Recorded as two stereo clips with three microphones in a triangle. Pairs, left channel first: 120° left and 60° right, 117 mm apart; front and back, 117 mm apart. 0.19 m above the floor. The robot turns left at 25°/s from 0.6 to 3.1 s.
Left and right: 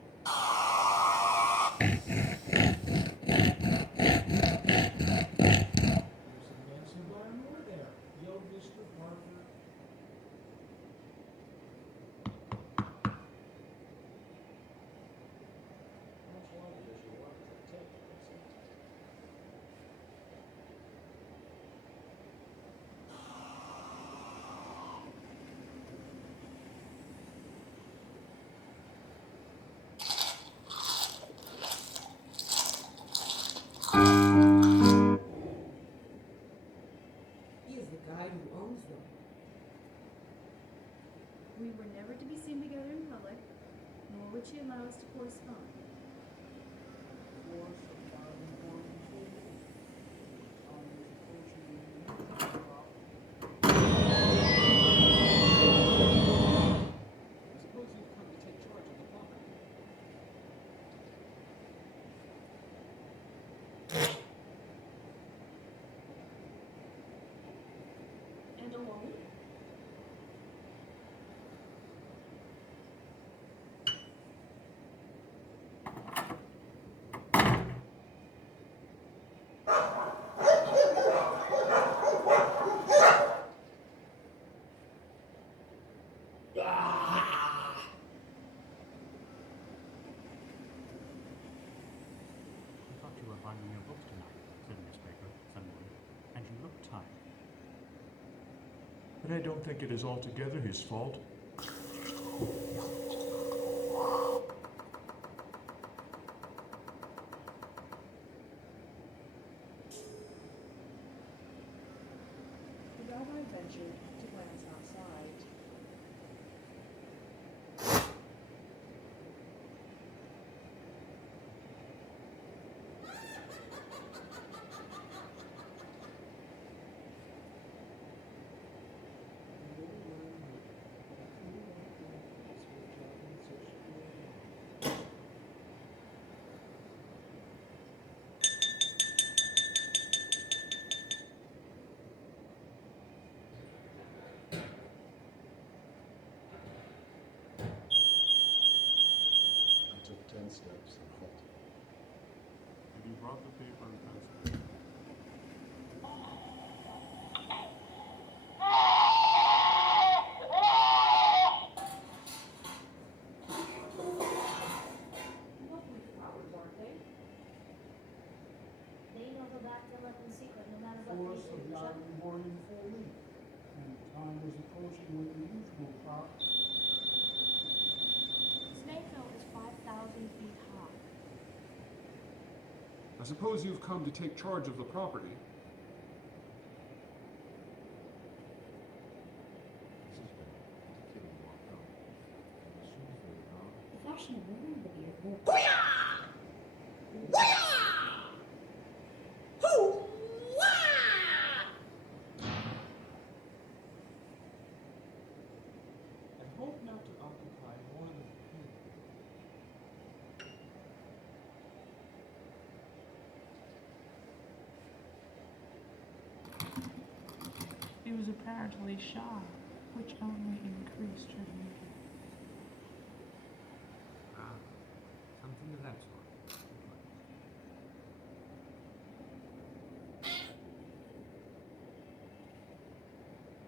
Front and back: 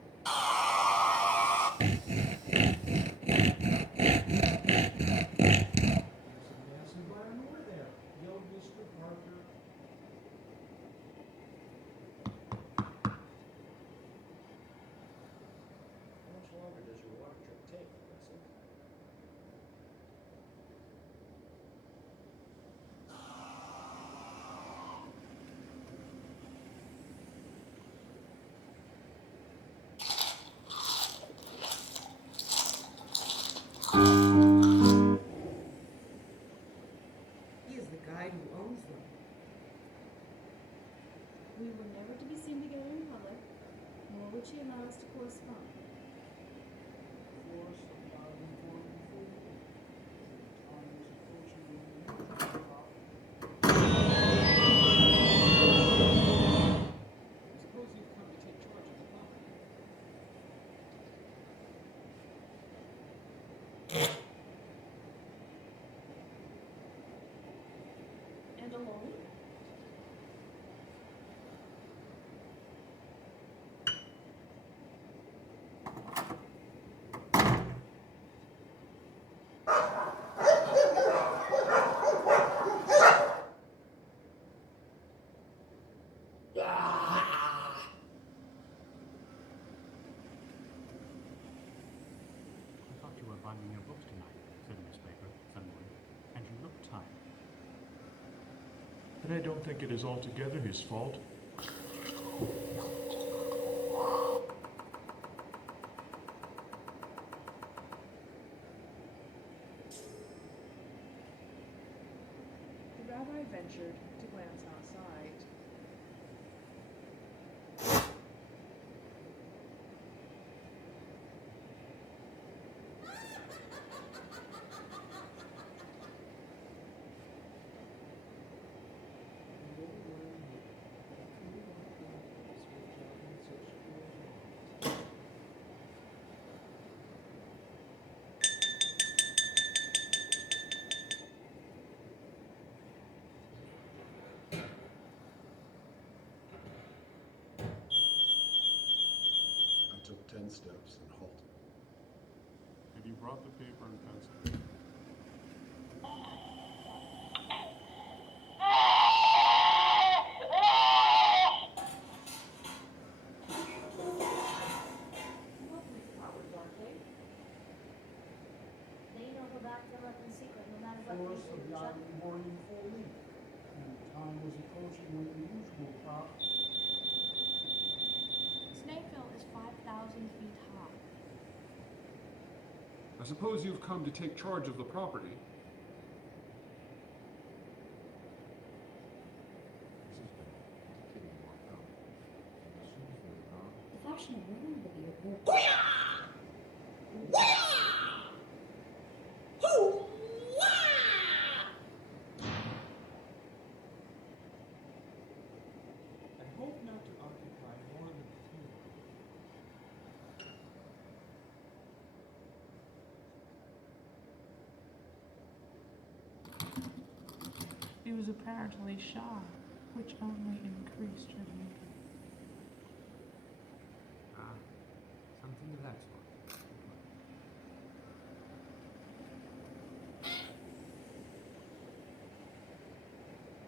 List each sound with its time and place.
0.2 s sawing: 90° left, 1.3 m; by 1.7 s 60° left, 1.3 m
1.8 s sawing: 160° right, 0.5 m; by 6.1 s 165° left, 0.5 m
6.2 s a man speaking: 50° right, 2.5 m
12.2 s knocking: 170° right, 1.0 m
16.2 s a man speaking: 85° right, 3 m
23.1 s sawing: 55° right, 7 m
30.0 s chewing: 25° right, 1.0 m
33.9 s a piano: 170° right, 0.6 m
35.3 s breathing: 60° right, 6 m
37.7 s a woman speaking: 90° left, 3.5 m
41.5 s a woman speaking: 10° left, 3 m
47.3 s a man speaking: 5° left, 3.5 m
52.1 s a door slam: 40° right, 1.3 m
53.6 s a phone ringing: 15° right, 4 m
57.5 s a man speaking: 165° left, 2 m
63.9 s tape being pulled: 10° right, 1.6 m
68.6 s a woman speaking: 75° right, 3.5 m
73.9 s a piano: 60° right, 0.9 m
75.9 s a door slam: straight behind, 0.9 m
79.7 s a dog barking: 55° right, 3.5 m
86.5 s a scream: 45° right, 4.5 m
92.9 s a man speaking: 120° right, 1.1 m
99.2 s a man speaking: 135° left, 1.0 m
101.6 s chewing: 130° left, 1.2 m
104.5 s chopping: 70° left, 1.0 m
109.9 s a chime: 45° right, 5 m
113.0 s a woman speaking: 80° left, 3 m
117.8 s a whoosh: 5° right, 1.9 m
123.0 s laughter: 35° right, 6 m
129.6 s a woman speaking: 45° right, 4.5 m
134.8 s a gunshot: 30° right, 4 m
138.4 s tapping: 95° left, 0.9 m
143.5 s a cupboard door: 20° right, 4 m
147.9 s a fire alarm: 40° right, 6.5 m
149.9 s a man speaking: 85° right, 2.5 m
152.9 s a man speaking: 90° left, 1.1 m
154.4 s a thud: 20° right, 0.8 m
156.0 s a baby crying: 95° left, 0.8 m
161.8 s dishes clattering: 10° right, 3.5 m
165.6 s a woman speaking: 45° right, 7 m
169.1 s a woman speaking: 50° right, 8.5 m
170.9 s a man speaking: 50° right, 8.5 m
176.4 s a fire alarm: 55° right, 8 m
178.7 s a woman speaking: 105° right, 1.5 m
183.2 s a man speaking: 110° right, 1.5 m
190.0 s a man speaking: 130° left, 1.8 m
193.9 s a woman speaking: 50° right, 4 m
195.5 s a shout: straight behind, 2.5 m
202.4 s an explosion: 25° right, 3 m
206.4 s a man speaking: 35° right, 4 m
210.4 s a piano: 25° left, 2.5 m
216.4 s typing on a keyboard: 20° right, 1.4 m
218.1 s a woman speaking: 160° left, 1.2 m
224.3 s a man speaking: 55° left, 1.4 m
226.5 s a camera shutter: 120° left, 1.5 m
230.2 s a cat meowing: 35° right, 0.5 m